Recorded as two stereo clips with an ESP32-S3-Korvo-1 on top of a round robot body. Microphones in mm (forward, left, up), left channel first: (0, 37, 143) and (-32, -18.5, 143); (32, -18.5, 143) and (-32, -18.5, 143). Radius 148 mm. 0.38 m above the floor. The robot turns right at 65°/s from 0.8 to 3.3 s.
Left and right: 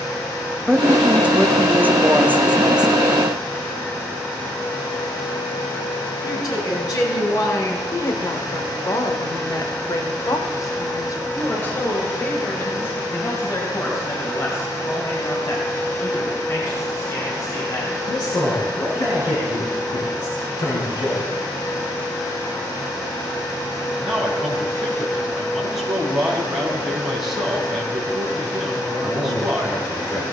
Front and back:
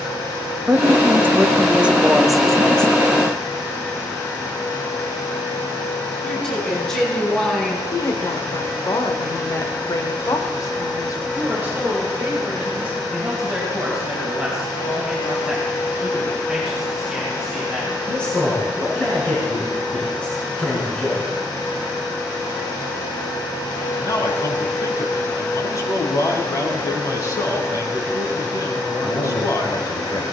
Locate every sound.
0.7 s a woman speaking: 165° left, 1.4 m; by 3.1 s 45° right, 1.4 m
6.2 s a woman speaking: 85° left, 5.5 m
7.9 s a woman speaking: 30° left, 2.0 m
11.3 s a woman speaking: 110° left, 7.5 m
13.1 s a man speaking: 95° left, 4 m
18.1 s a man speaking: 75° left, 6 m
23.9 s a man speaking: 35° right, 4.5 m
29.0 s a man speaking: 5° left, 7.5 m